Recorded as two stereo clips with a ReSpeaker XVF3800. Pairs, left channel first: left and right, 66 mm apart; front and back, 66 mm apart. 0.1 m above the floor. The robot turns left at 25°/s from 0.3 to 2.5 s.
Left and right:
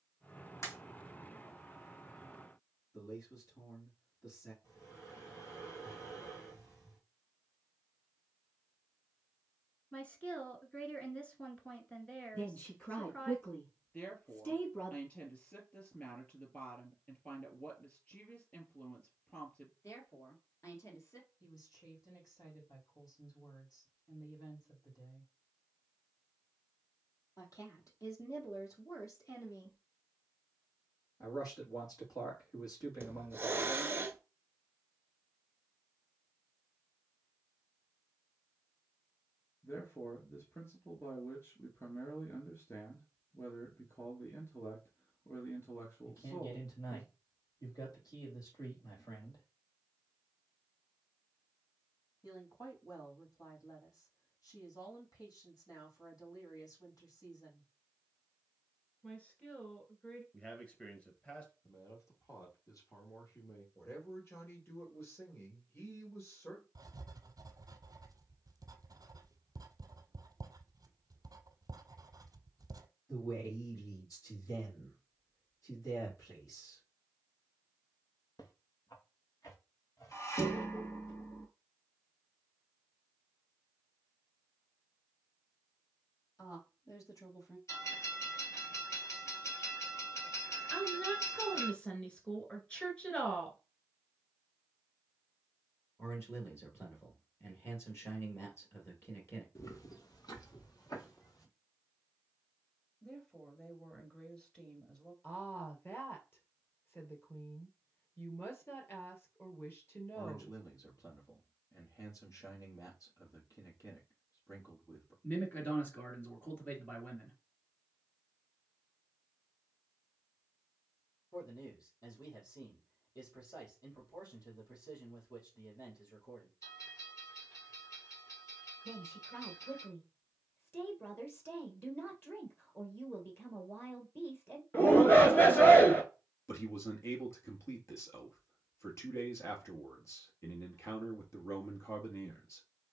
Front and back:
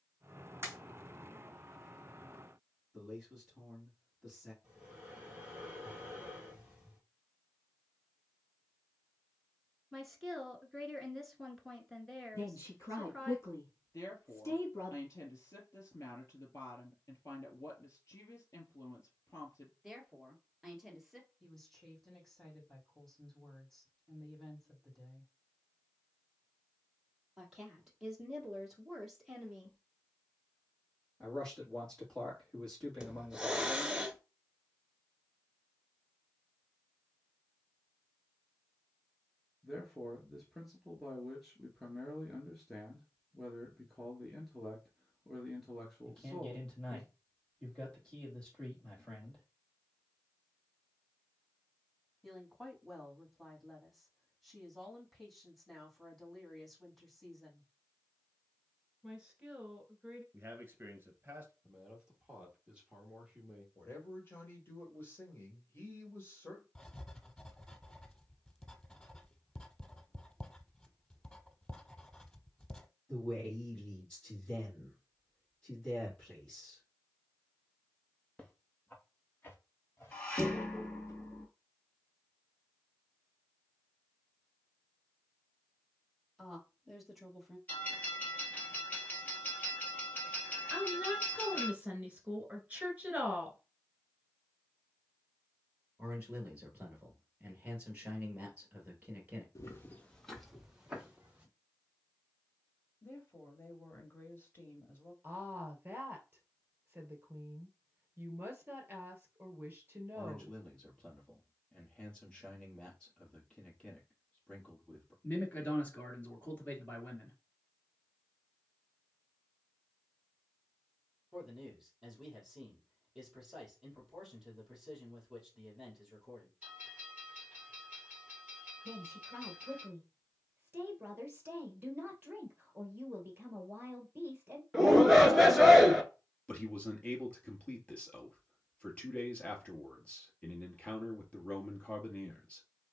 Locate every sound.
0.6 s a pop: 130° left, 3.5 m; by 0.8 s 125° left, 3.5 m
2.9 s a man speaking: 95° left, 3 m
4.6 s breathing: 110° left, 2.5 m
9.9 s a woman speaking: 90° left, 1.2 m
12.3 s a woman speaking: 35° left, 3 m
13.9 s a woman speaking: 30° left, 3 m
19.8 s a woman speaking: 100° left, 1.7 m
21.4 s a woman speaking: 85° left, 4 m
27.4 s a woman speaking: 100° left, 3 m
31.2 s a man speaking: 80° left, 3.5 m
33.0 s a hiss: 105° right, 0.7 m
39.6 s a man speaking: 90° left, 1.4 m
46.0 s a man speaking: 75° left, 4 m
52.2 s a woman speaking: 90° left, 3.5 m
59.0 s a woman speaking: 120° left, 1.7 m
60.3 s a man speaking: 150° left, 1.5 m
61.6 s a man speaking: 110° left, 2.5 m
63.8 s a man speaking: 55° left, 3 m
66.8 s writing: 75° right, 0.8 m
73.1 s a man speaking: 75° left, 3.5 m
78.4 s footsteps: 75° left, 1.7 m; by 81.1 s 50° left, 3 m
80.1 s dishes clattering: 65° left, 1.2 m
86.4 s a woman speaking: 95° left, 2.5 m
87.7 s a bell: 60° left, 1.7 m
90.7 s a woman speaking: 140° left, 1.5 m
96.0 s a man speaking: 120° left, 2.5 m
99.5 s footsteps: 45° left, 1.3 m; by 101.5 s 115° left, 2.5 m
103.0 s a woman speaking: 20° left, 1.8 m
105.2 s a woman speaking: 130° left, 1.7 m
110.1 s a man speaking: 75° left, 2.5 m
115.2 s a man speaking: 50° left, 1.8 m
121.3 s a man speaking: 100° left, 3 m
126.6 s a bell: 110° left, 3 m
128.8 s a woman speaking: 130° left, 1.9 m
134.7 s a shout: 95° left, 1.2 m
136.5 s a man speaking: 65° left, 1.7 m